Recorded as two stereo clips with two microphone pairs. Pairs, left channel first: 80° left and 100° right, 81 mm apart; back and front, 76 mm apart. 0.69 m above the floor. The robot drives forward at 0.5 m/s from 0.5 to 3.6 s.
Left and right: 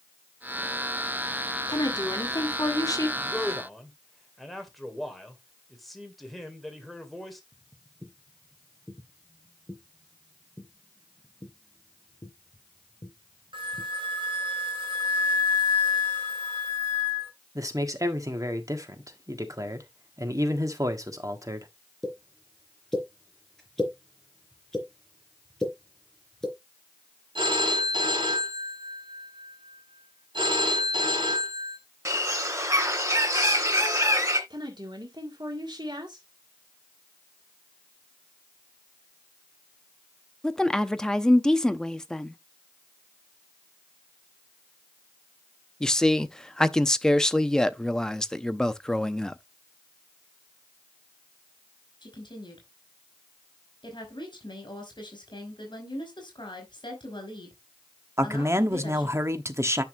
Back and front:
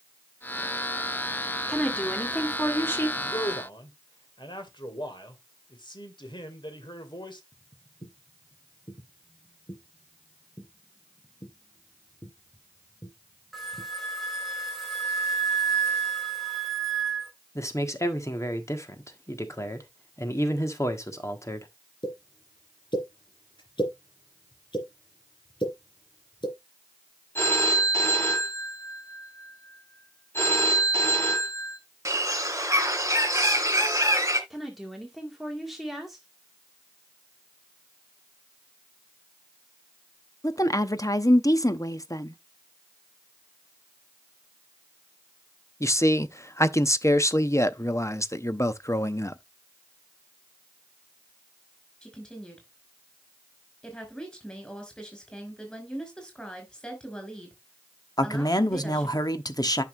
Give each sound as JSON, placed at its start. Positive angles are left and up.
{"t": 1.7, "sound": "a woman speaking", "azimuth_deg": 105, "distance_m": 2.0}
{"t": 3.2, "sound": "a man speaking", "azimuth_deg": 170, "distance_m": 2.0}
{"t": 7.5, "sound": "footsteps", "azimuth_deg": -170, "distance_m": 4.0}
{"t": 13.5, "sound": "a flute", "azimuth_deg": -90, "distance_m": 1.7}
{"t": 17.6, "sound": "a man speaking", "azimuth_deg": -135, "distance_m": 1.5}
{"t": 22.0, "sound": "a pop", "azimuth_deg": 165, "distance_m": 3.5}
{"t": 27.4, "sound": "a phone ringing", "azimuth_deg": -120, "distance_m": 2.5}
{"t": 32.0, "sound": "a bird", "azimuth_deg": -50, "distance_m": 2.5}
{"t": 34.5, "sound": "a woman speaking", "azimuth_deg": -85, "distance_m": 2.0}
{"t": 40.4, "sound": "a woman speaking", "azimuth_deg": 160, "distance_m": 0.7}
{"t": 45.8, "sound": "a man speaking", "azimuth_deg": 160, "distance_m": 0.6}
{"t": 52.0, "sound": "a woman speaking", "azimuth_deg": 105, "distance_m": 5.0}
{"t": 58.2, "sound": "a man speaking", "azimuth_deg": -150, "distance_m": 1.0}